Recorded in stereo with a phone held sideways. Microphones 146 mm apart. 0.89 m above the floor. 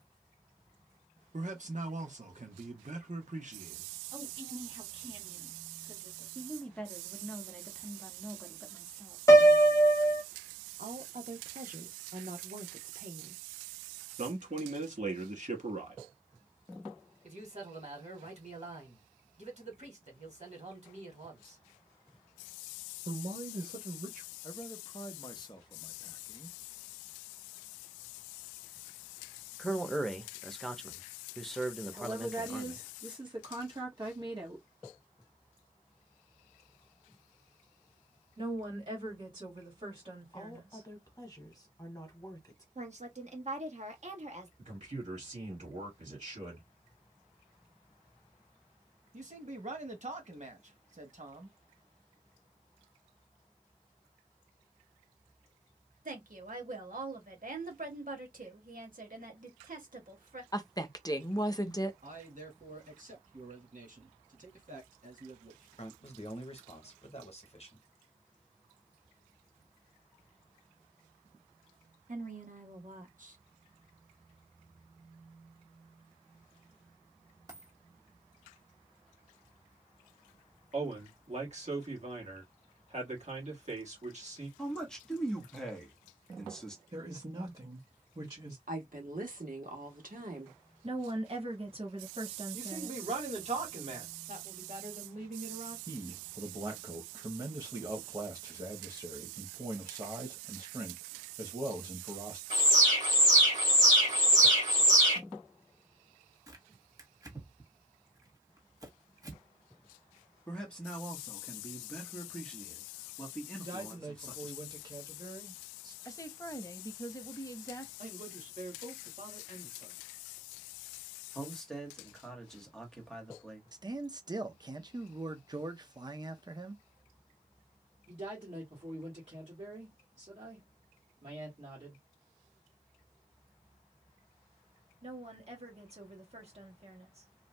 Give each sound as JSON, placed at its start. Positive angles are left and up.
{"t": 1.3, "sound": "a man speaking", "side_deg": -55, "distance_m": 0.8}
{"t": 4.1, "sound": "a woman speaking", "side_deg": -40, "distance_m": 1.8}
{"t": 6.3, "sound": "a woman speaking", "side_deg": 10, "distance_m": 1.1}
{"t": 9.3, "sound": "a piano", "side_deg": 20, "distance_m": 0.6}
{"t": 10.8, "sound": "a woman speaking", "side_deg": -70, "distance_m": 0.7}
{"t": 14.2, "sound": "a man speaking", "side_deg": -60, "distance_m": 1.2}
{"t": 17.2, "sound": "a man speaking", "side_deg": -50, "distance_m": 1.5}
{"t": 23.1, "sound": "a man speaking", "side_deg": -65, "distance_m": 0.9}
{"t": 24.4, "sound": "a man speaking", "side_deg": 30, "distance_m": 0.6}
{"t": 29.6, "sound": "a man speaking", "side_deg": 0, "distance_m": 0.6}
{"t": 31.9, "sound": "a woman speaking", "side_deg": -35, "distance_m": 1.2}
{"t": 38.4, "sound": "a woman speaking", "side_deg": -45, "distance_m": 1.8}
{"t": 40.3, "sound": "a woman speaking", "side_deg": 25, "distance_m": 1.0}
{"t": 42.8, "sound": "a woman speaking", "side_deg": -50, "distance_m": 1.1}
{"t": 44.6, "sound": "a man speaking", "side_deg": -50, "distance_m": 1.8}
{"t": 49.1, "sound": "a man speaking", "side_deg": -55, "distance_m": 1.0}
{"t": 56.0, "sound": "a woman speaking", "side_deg": -70, "distance_m": 1.2}
{"t": 60.5, "sound": "a woman speaking", "side_deg": 25, "distance_m": 0.5}
{"t": 62.0, "sound": "a man speaking", "side_deg": -60, "distance_m": 1.5}
{"t": 65.8, "sound": "a man speaking", "side_deg": 45, "distance_m": 0.9}
{"t": 72.1, "sound": "a woman speaking", "side_deg": -60, "distance_m": 0.8}
{"t": 77.5, "sound": "a dropped coin", "side_deg": -20, "distance_m": 1.0}
{"t": 80.7, "sound": "a man speaking", "side_deg": -50, "distance_m": 1.3}
{"t": 84.6, "sound": "a man speaking", "side_deg": 5, "distance_m": 0.9}
{"t": 86.9, "sound": "a man speaking", "side_deg": -35, "distance_m": 1.4}
{"t": 88.7, "sound": "a woman speaking", "side_deg": -70, "distance_m": 1.2}
{"t": 90.8, "sound": "a woman speaking", "side_deg": -40, "distance_m": 1.0}
{"t": 92.5, "sound": "a man speaking", "side_deg": -50, "distance_m": 1.6}
{"t": 94.3, "sound": "a woman speaking", "side_deg": -60, "distance_m": 1.6}
{"t": 95.9, "sound": "a man speaking", "side_deg": -30, "distance_m": 0.9}
{"t": 102.5, "sound": "an alarm", "side_deg": -55, "distance_m": 1.7}
{"t": 106.5, "sound": "tearing paper", "side_deg": -25, "distance_m": 1.0}
{"t": 110.5, "sound": "a man speaking", "side_deg": 5, "distance_m": 0.9}
{"t": 113.5, "sound": "a man speaking", "side_deg": -30, "distance_m": 1.2}
{"t": 116.0, "sound": "a woman speaking", "side_deg": 20, "distance_m": 0.6}
{"t": 118.0, "sound": "a man speaking", "side_deg": -65, "distance_m": 1.6}
{"t": 121.3, "sound": "a man speaking", "side_deg": 5, "distance_m": 1.1}
{"t": 123.7, "sound": "a man speaking", "side_deg": -30, "distance_m": 0.5}
{"t": 128.1, "sound": "a man speaking", "side_deg": -40, "distance_m": 1.6}
{"t": 135.0, "sound": "a woman speaking", "side_deg": -45, "distance_m": 1.4}